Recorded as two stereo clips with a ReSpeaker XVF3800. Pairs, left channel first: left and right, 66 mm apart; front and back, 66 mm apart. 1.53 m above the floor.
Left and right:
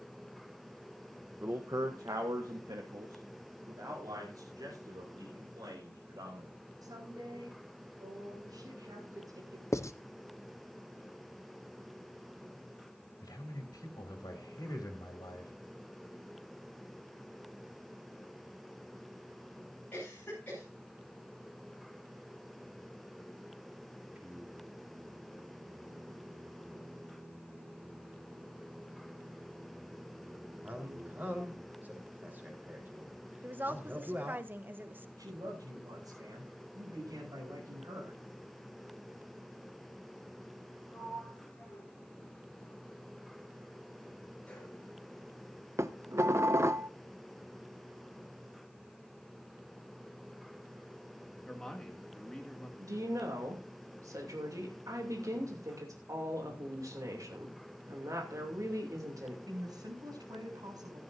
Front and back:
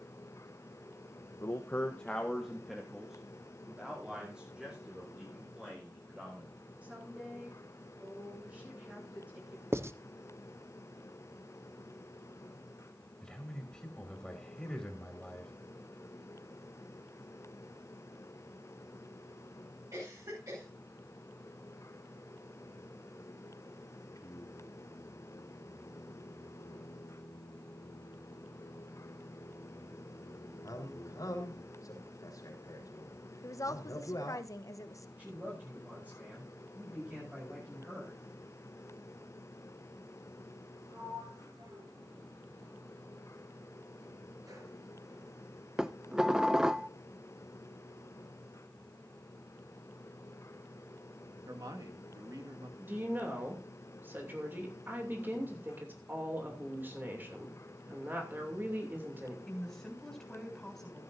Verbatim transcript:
Little curved towers and pinnacles, with outlines suggestive of even flame predominant. Someday, oh, she'd have the ticket. And how many people have I hated in my life? Um, so that's right. The result was as surprising as it was. She loved you once, Stan. You began by liking her. Hermione, the reader must... Do you know, said Georgie, I begin to think it's all a hallucination, and that there really isn't an... In the simplest way possible.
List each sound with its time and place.
1.4 s a man speaking: 40° right, 0.9 m; by 6.5 s 110° right, 6 m
6.8 s a woman speaking: 110° right, 8.5 m
9.7 s writing: 130° left, 0.6 m
13.2 s a man speaking: 80° left, 3 m
19.9 s a cough: 150° left, 7.5 m
24.1 s singing: 25° right, 3 m
30.6 s a man speaking: 25° right, 4 m
33.4 s a woman speaking: 30° right, 0.9 m
35.2 s a man speaking: 115° right, 7 m
40.9 s a sliding door: 160° left, 4.5 m
45.8 s dishes clattering: 100° right, 0.7 m
51.5 s a man speaking: 170° left, 1.8 m
52.8 s a woman speaking: 120° right, 2.5 m
59.5 s a woman speaking: 85° right, 7.5 m